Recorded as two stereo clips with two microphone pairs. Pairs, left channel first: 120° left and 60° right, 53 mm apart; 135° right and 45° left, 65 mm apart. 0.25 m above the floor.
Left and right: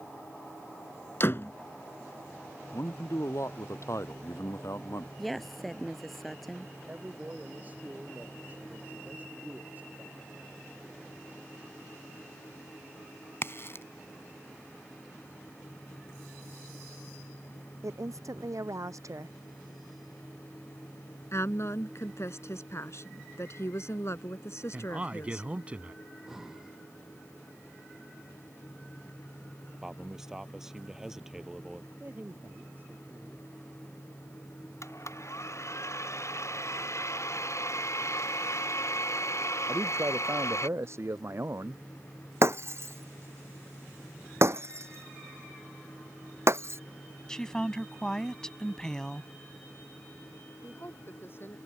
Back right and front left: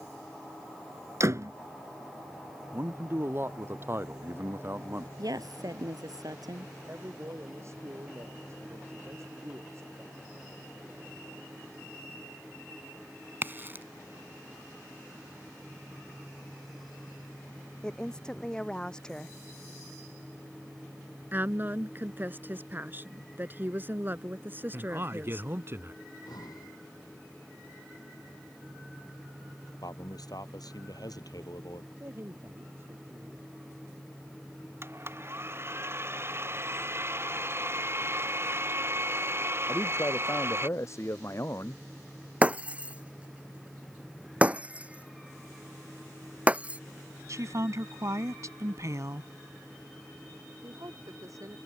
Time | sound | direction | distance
1.2 | a door slam | 85° left | ?
2.7 | a man speaking | 100° left | ?
5.2 | a woman speaking | 35° left | ?
6.9 | a man speaking | straight ahead | ?
13.4 | a crack | 95° left | ?
17.8 | a woman speaking | 55° right | ?
21.3 | a woman speaking | 100° left | ?
24.7 | a man speaking | 5° left | ?
26.0 | breathing | 140° right | ?
29.8 | a man speaking | 140° right | ?
32.0 | a man speaking | 5° right | ?
34.8 | a blender | 95° left | ?
39.7 | a man speaking | 90° right | ?
42.4 | breaking glass | 25° right | ?
47.3 | a woman speaking | 50° left | ?
50.6 | a woman speaking | 80° left | ?